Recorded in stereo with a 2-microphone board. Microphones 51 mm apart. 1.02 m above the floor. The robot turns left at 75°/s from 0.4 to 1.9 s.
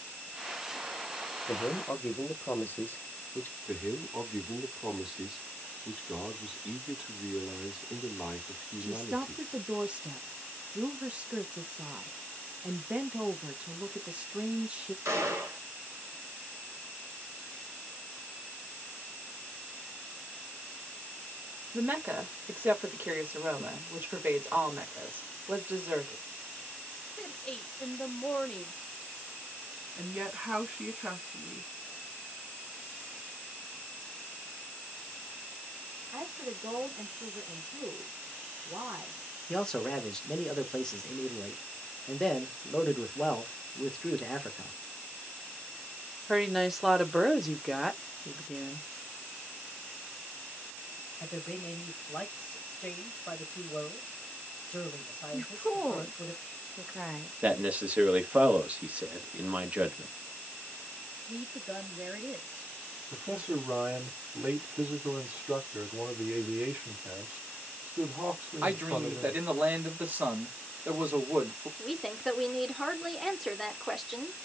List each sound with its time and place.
1.5 s a man speaking: 75° left, 0.6 m; by 3.5 s 40° left, 0.6 m
3.6 s a man speaking: 10° right (ahead or behind), 1.5 m
8.8 s a woman speaking: 25° right (ahead or behind), 0.5 m
15.1 s a gunshot: 85° right, 1.3 m
21.7 s a woman speaking: 40° right (ahead or behind), 1.3 m
27.2 s a woman speaking: 20° left (ahead or behind), 0.6 m
30.0 s a woman speaking: 15° right (ahead or behind), 1.5 m
36.1 s a woman speaking: 65° right (ahead or behind), 0.8 m
39.5 s a man speaking: 10° left (ahead or behind), 1.0 m
46.3 s a woman speaking: 5° right (ahead or behind), 0.6 m
51.2 s a man speaking: 30° left (ahead or behind), 1.0 m
55.3 s a woman speaking: 5° left (ahead or behind), 0.7 m
57.4 s a man speaking: 25° right (ahead or behind), 0.8 m
61.3 s a woman speaking: 30° right (ahead or behind), 0.9 m
63.1 s a man speaking: 30° right (ahead or behind), 1.4 m
68.6 s a man speaking: 30° right (ahead or behind), 1.1 m
71.8 s a woman speaking: centre (ahead or behind), 0.6 m